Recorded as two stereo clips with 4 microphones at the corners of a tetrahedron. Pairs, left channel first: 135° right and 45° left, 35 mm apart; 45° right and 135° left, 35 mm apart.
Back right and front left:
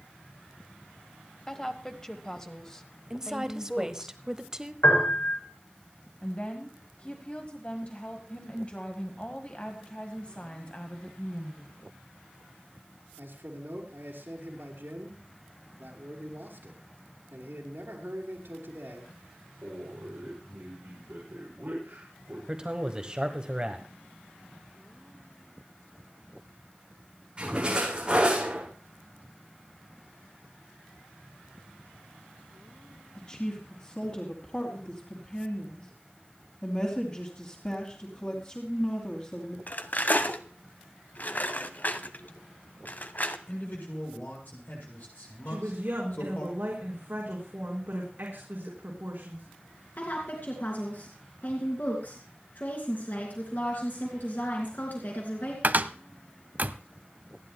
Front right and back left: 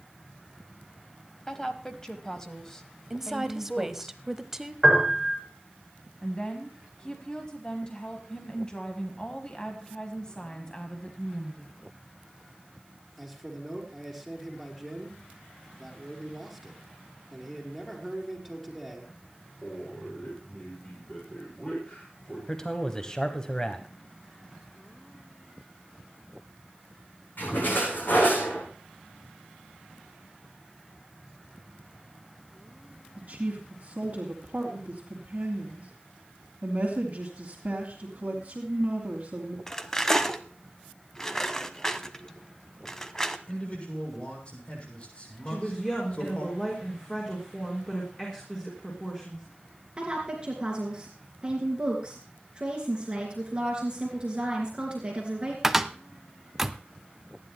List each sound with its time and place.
1.5 s a woman speaking: 90° right, 1.3 m
3.1 s a woman speaking: 85° left, 0.9 m
4.8 s a piano: 135° right, 5.5 m
6.2 s a woman speaking: 95° right, 1.6 m
13.2 s a man speaking: 40° left, 4.5 m
19.6 s a man speaking: 15° left, 6.5 m
22.5 s a man speaking: 10° left, 1.2 m
27.4 s a splash: 15° right, 10 m
33.2 s a woman speaking: 170° left, 2.5 m
39.7 s cutlery clinking: 115° right, 0.8 m
43.5 s a man speaking: 100° right, 7.5 m
45.5 s a woman speaking: 30° left, 4.5 m
50.0 s a woman speaking: 160° right, 3 m
55.6 s a cupboard door: 60° left, 0.6 m